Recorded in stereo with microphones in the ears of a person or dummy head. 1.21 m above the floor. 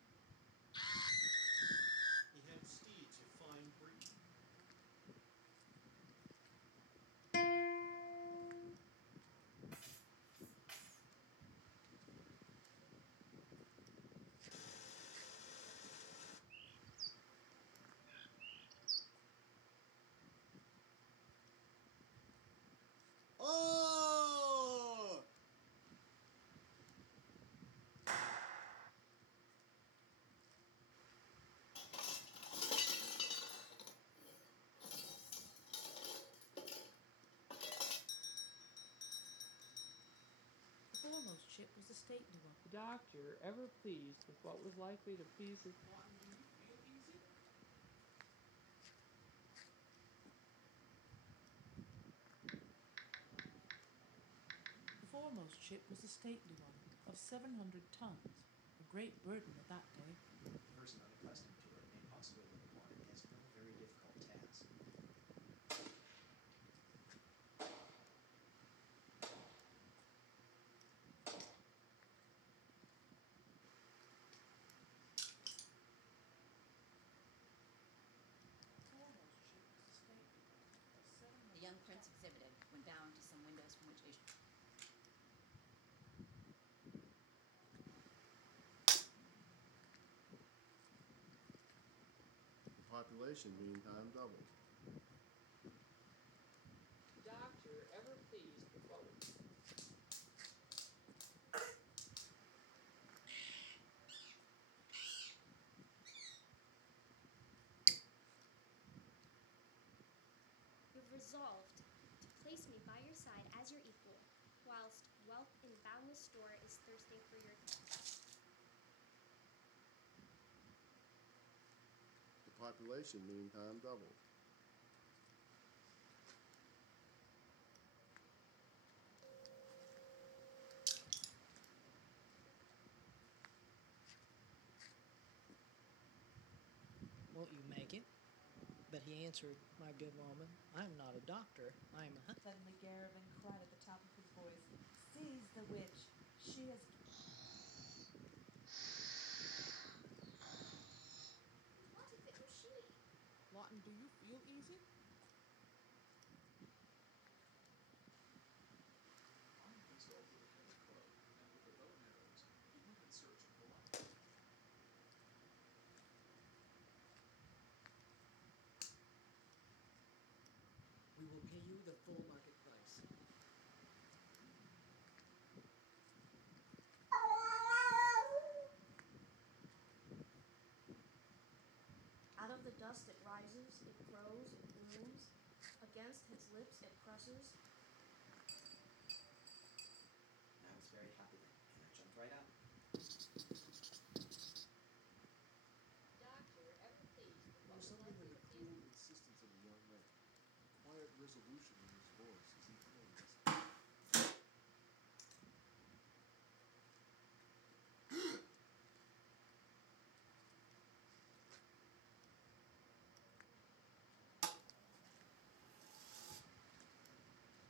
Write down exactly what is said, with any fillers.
He had steeds of fine breed. Oh! The foremost ship was the Stately one. The doctor, ever pleased with what was likely to please his The foremost ship was the Stately one, of seven hundred tons, a great burden at that day. A person unaccustomed to it may possibly look upon it as no very difficult task. The young prince exhibited, went down to some windows from which issued. Population meantime doubled. The doctor, ever pleased with what was You've resolved to place me by your side as your equal, whilst wealth in boundless store is thirsting for your touch. The population meantime doubled. Won't you make it? But he answered, my good woman, I am not a doctor, I am a hunter. Suddenly Garabin cried at the top of his voice, seize the witch, she has... What if it was she? Lawton, do you feel easy? I consulted with the crow, and with the bow and arrows, he went in search of the light. We will pay you the full market price. Out of the dust it rises, it grows, it blooms. Against his lips it presses. And I was very happy then, and I jumped right out. Doctor, ever pleased? There was something in the cool insistence of the young man. Quiet resolution in his voice as he told us.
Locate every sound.
0.7 s a scream: 25° left (ahead or behind), 0.6 m
2.3 s a man speaking: 80° right, 3.5 m
4.0 s dripping: 65° right (ahead or behind), 5 m
7.3 s a guitar: 40° left (ahead or behind), 0.6 m
9.7 s keys jangling: 5° right (ahead or behind), 3 m
14.5 s crushing: 30° left (ahead or behind), 0.7 m
16.5 s a bird: 50° right (ahead or behind), 1.0 m
23.4 s a shout: 35° right (ahead or behind), 0.7 m
28.1 s a clap: 40° right (ahead or behind), 0.6 m
31.8 s dishes clattering: 35° left (ahead or behind), 1.3 m
38.1 s a bell: 20° left (ahead or behind), 1.0 m
40.9 s a woman speaking: 60° left (ahead or behind), 0.8 m
42.6 s a woman speaking: 10° left (ahead or behind), 0.5 m
45.8 s a woman speaking: 40° right (ahead or behind), 3 m
52.5 s typing on a keyboard: 60° right (ahead or behind), 1.4 m
55.0 s a woman speaking: 45° right (ahead or behind), 1.2 m
60.6 s a man speaking: 20° right (ahead or behind), 3.5 m
65.7 s an explosion: 15° right (ahead or behind), 2 m
71.4 s a finger snap: 5° left (ahead or behind), 2.5 m
75.2 s crushing: 20° right (ahead or behind), 2.5 m
78.8 s a woman speaking: 30° right (ahead or behind), 6.5 m
81.5 s a woman speaking: 25° right (ahead or behind), 1.9 m
84.3 s a camera shutter: 65° right (ahead or behind), 1.4 m
88.9 s breaking glass: 45° right (ahead or behind), 1.3 m
92.8 s a man speaking: 85° right, 1.1 m
97.2 s a woman speaking: centre (ahead or behind), 4.5 m
99.2 s a pop: 20° left (ahead or behind), 1.2 m
101.5 s a baby crying: 35° right (ahead or behind), 2 m
103.3 s a bird: 30° right (ahead or behind), 2 m
107.9 s dripping: 10° right (ahead or behind), 0.6 m
110.9 s a woman speaking: 55° left (ahead or behind), 0.8 m
117.7 s a splash: 45° right (ahead or behind), 1.0 m
122.5 s a man speaking: 25° right (ahead or behind), 0.7 m
129.2 s a phone ringing: 40° right (ahead or behind), 1.7 m
130.9 s crushing: 30° right (ahead or behind), 1.3 m
137.3 s a man speaking: 50° right (ahead or behind), 0.6 m
142.4 s a woman speaking: 25° left (ahead or behind), 1.3 m
147.1 s snoring: 90° right, 3 m
151.7 s a woman speaking: 60° right (ahead or behind), 5.5 m
153.5 s a woman speaking: 15° left (ahead or behind), 0.5 m
159.6 s a man speaking: 30° right (ahead or behind), 6 m
163.9 s a gunshot: 30° left (ahead or behind), 0.6 m
168.8 s a finger snap: 60° left (ahead or behind), 0.6 m
171.2 s a man speaking: 75° left (ahead or behind), 0.8 m
177.1 s a scream: 20° right (ahead or behind), 1.0 m
182.4 s a woman speaking: 15° right (ahead or behind), 1.6 m
188.5 s a dropped coin: 10° right (ahead or behind), 3 m
190.6 s a man speaking: 50° right (ahead or behind), 4 m
192.9 s writing: 30° right (ahead or behind), 0.7 m
196.1 s a woman speaking: centre (ahead or behind), 4 m
197.7 s a man speaking: 15° right (ahead or behind), 2.5 m
203.5 s a door slam: 75° right (ahead or behind), 1.7 m
205.2 s a finger snap: 20° left (ahead or behind), 2 m
208.1 s a gasp: 70° right (ahead or behind), 3 m
214.4 s a thud: 60° right (ahead or behind), 1.2 m